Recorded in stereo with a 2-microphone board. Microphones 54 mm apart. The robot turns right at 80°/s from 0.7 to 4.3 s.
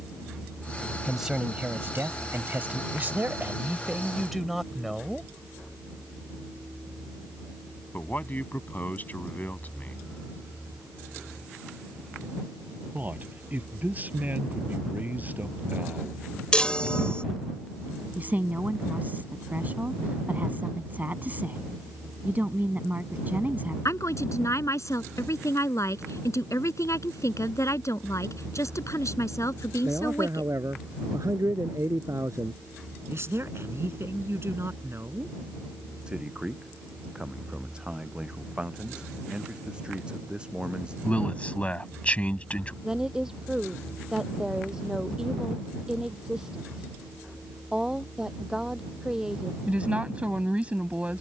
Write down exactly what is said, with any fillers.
Concerning Herod's death and testament. Is there anything you do not know? But what do you propose to reveal to me? Thought, if this man could be raised up now. You say no one crosses the threshold, but has something sad to say. You don't mean that Margaret Jennings had... I'm going to deny myself everything I like and do everything I can think of that I don't like, just to punish myself for being they so offer, wicked. However, one hundred eighty thousand. Is there anything you do not know? Titty Creek, coming from its high glacial fountain, enters the streets of this Mormon's... Lilith's laugh changed into... Then it is proved that there is no evil in existence. All that God created. It is not so unreasonable as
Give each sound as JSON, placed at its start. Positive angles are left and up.
{"t": 1.1, "sound": "a man speaking", "azimuth_deg": 180}
{"t": 2.9, "sound": "a man speaking", "azimuth_deg": -115}
{"t": 7.9, "sound": "a man speaking", "side_deg": 35}
{"t": 12.9, "sound": "a man speaking", "side_deg": -30}
{"t": 16.5, "sound": "a chime", "side_deg": 20}
{"t": 18.1, "sound": "a woman speaking", "side_deg": -35}
{"t": 23.9, "sound": "a woman speaking", "side_deg": 70}
{"t": 29.8, "sound": "a man speaking", "side_deg": -70}
{"t": 33.1, "sound": "a man speaking", "side_deg": -55}
{"t": 36.1, "sound": "a man speaking", "side_deg": -20}
{"t": 41.0, "sound": "a man speaking", "side_deg": 25}
{"t": 42.8, "sound": "a woman speaking", "side_deg": -10}
{"t": 49.7, "sound": "a woman speaking", "side_deg": -25}